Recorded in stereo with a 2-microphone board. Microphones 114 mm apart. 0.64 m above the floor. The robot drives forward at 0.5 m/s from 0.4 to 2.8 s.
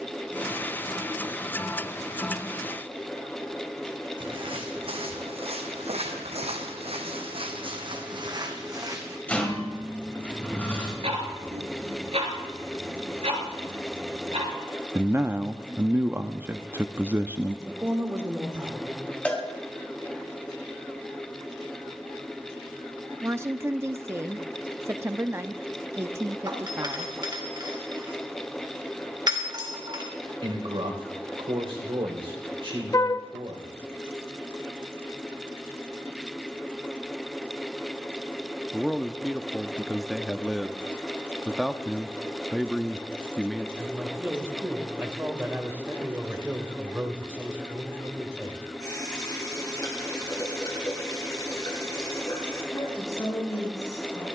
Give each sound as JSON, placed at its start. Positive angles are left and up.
{"t": 4.2, "sound": "footsteps", "side_deg": -50, "distance_m": 2.5}
{"t": 9.3, "sound": "a rattle", "side_deg": 10, "distance_m": 4.0}
{"t": 11.0, "sound": "ticking", "side_deg": -70, "distance_m": 2.5}
{"t": 14.9, "sound": "a man speaking", "side_deg": -20, "distance_m": 0.5}
{"t": 17.6, "sound": "a woman speaking", "side_deg": -25, "distance_m": 2.0}
{"t": 19.2, "sound": "a cowbell", "side_deg": 10, "distance_m": 2.5}
{"t": 23.2, "sound": "a woman speaking", "side_deg": -25, "distance_m": 0.6}
{"t": 26.5, "sound": "a doorbell", "side_deg": -40, "distance_m": 2.5}
{"t": 30.4, "sound": "a man speaking", "side_deg": -55, "distance_m": 3.0}
{"t": 32.9, "sound": "a flute", "side_deg": 35, "distance_m": 0.5}
{"t": 38.7, "sound": "a man speaking", "side_deg": 0, "distance_m": 0.6}
{"t": 43.8, "sound": "a man speaking", "side_deg": -20, "distance_m": 2.0}
{"t": 48.8, "sound": "a running tap", "side_deg": 35, "distance_m": 5.5}
{"t": 52.7, "sound": "a woman speaking", "side_deg": 35, "distance_m": 6.5}